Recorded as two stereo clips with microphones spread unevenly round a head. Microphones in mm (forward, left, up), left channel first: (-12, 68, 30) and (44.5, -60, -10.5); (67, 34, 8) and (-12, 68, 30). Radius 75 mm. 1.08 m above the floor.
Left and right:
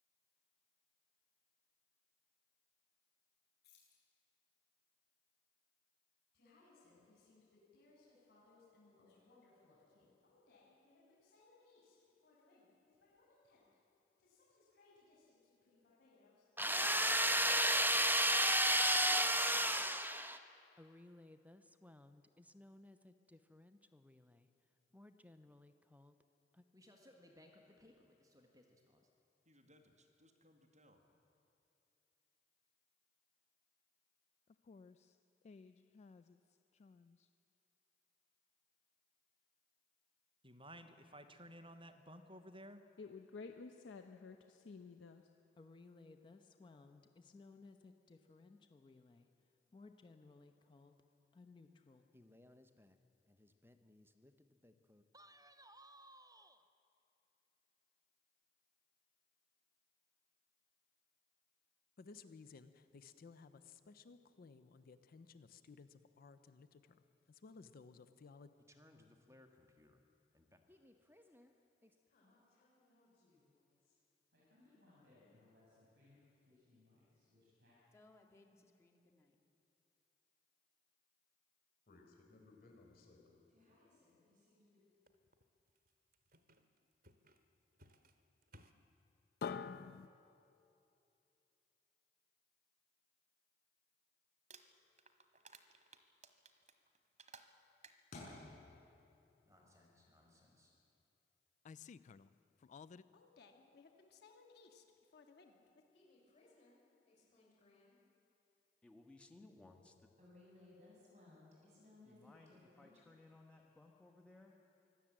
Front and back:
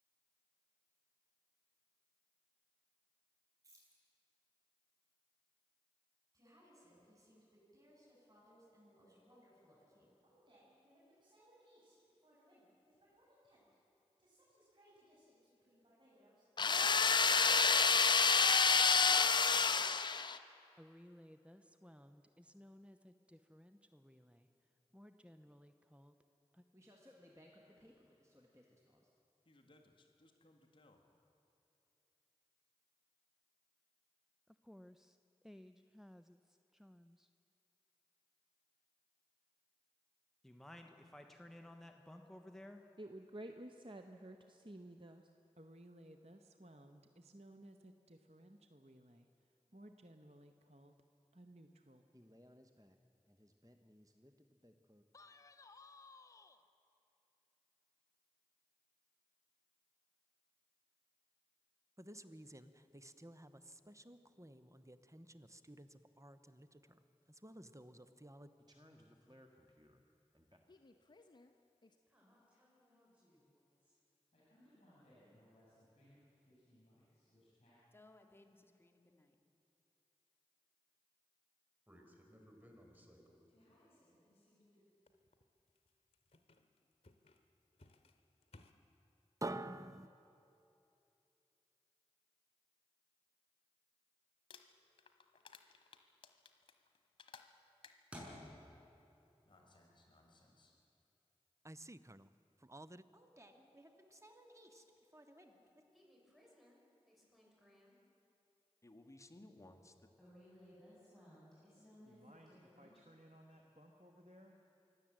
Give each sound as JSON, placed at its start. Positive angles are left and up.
{"t": 3.6, "sound": "keys jangling", "azimuth_deg": 110, "distance_m": 7.0}
{"t": 6.3, "sound": "a woman speaking", "azimuth_deg": 110, "distance_m": 10.0}
{"t": 10.2, "sound": "a woman speaking", "azimuth_deg": 125, "distance_m": 6.0}
{"t": 16.6, "sound": "a drill", "azimuth_deg": 10, "distance_m": 0.8}
{"t": 20.8, "sound": "a woman speaking", "azimuth_deg": -110, "distance_m": 0.8}
{"t": 26.7, "sound": "a man speaking", "azimuth_deg": -130, "distance_m": 1.5}
{"t": 29.4, "sound": "a man speaking", "azimuth_deg": -35, "distance_m": 2.0}
{"t": 34.5, "sound": "a woman speaking", "azimuth_deg": 65, "distance_m": 0.6}
{"t": 40.4, "sound": "a man speaking", "azimuth_deg": -100, "distance_m": 1.2}
{"t": 43.0, "sound": "a woman speaking", "azimuth_deg": 130, "distance_m": 0.9}
{"t": 45.6, "sound": "a woman speaking", "azimuth_deg": 175, "distance_m": 0.9}
{"t": 52.1, "sound": "a man speaking", "azimuth_deg": -135, "distance_m": 0.9}
{"t": 55.1, "sound": "a man speaking", "azimuth_deg": -25, "distance_m": 1.0}
{"t": 62.0, "sound": "a woman speaking", "azimuth_deg": 95, "distance_m": 1.1}
{"t": 68.6, "sound": "a man speaking", "azimuth_deg": -140, "distance_m": 1.6}
{"t": 70.7, "sound": "a woman speaking", "azimuth_deg": 10, "distance_m": 0.9}
{"t": 72.1, "sound": "a woman speaking", "azimuth_deg": 85, "distance_m": 5.0}
{"t": 74.3, "sound": "a man speaking", "azimuth_deg": -55, "distance_m": 6.5}
{"t": 77.9, "sound": "a woman speaking", "azimuth_deg": 40, "distance_m": 2.0}
{"t": 81.9, "sound": "a man speaking", "azimuth_deg": 90, "distance_m": 4.5}
{"t": 83.5, "sound": "a woman speaking", "azimuth_deg": -35, "distance_m": 7.0}
{"t": 85.1, "sound": "a squeak", "azimuth_deg": -40, "distance_m": 1.1}
{"t": 89.4, "sound": "a piano", "azimuth_deg": 110, "distance_m": 0.6}
{"t": 94.5, "sound": "crumpling", "azimuth_deg": -25, "distance_m": 1.1}
{"t": 98.1, "sound": "a thud", "azimuth_deg": 85, "distance_m": 6.0}
{"t": 99.5, "sound": "a man speaking", "azimuth_deg": 5, "distance_m": 5.5}
{"t": 101.7, "sound": "a man speaking", "azimuth_deg": 100, "distance_m": 0.6}
{"t": 103.1, "sound": "a woman speaking", "azimuth_deg": 100, "distance_m": 2.5}
{"t": 105.9, "sound": "a woman speaking", "azimuth_deg": 70, "distance_m": 6.5}
{"t": 108.8, "sound": "a man speaking", "azimuth_deg": 30, "distance_m": 1.8}
{"t": 110.2, "sound": "a woman speaking", "azimuth_deg": -115, "distance_m": 8.0}
{"t": 112.0, "sound": "a man speaking", "azimuth_deg": -160, "distance_m": 1.2}